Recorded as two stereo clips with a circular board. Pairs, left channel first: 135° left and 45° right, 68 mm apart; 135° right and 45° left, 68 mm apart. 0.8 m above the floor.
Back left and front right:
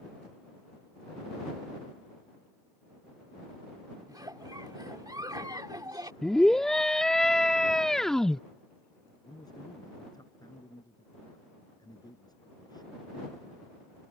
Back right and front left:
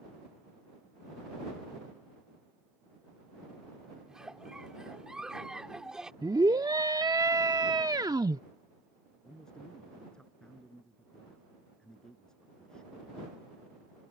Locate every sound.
4.1 s a giggle: 35° right
6.2 s a scream: 55° left
9.2 s a man speaking: 145° left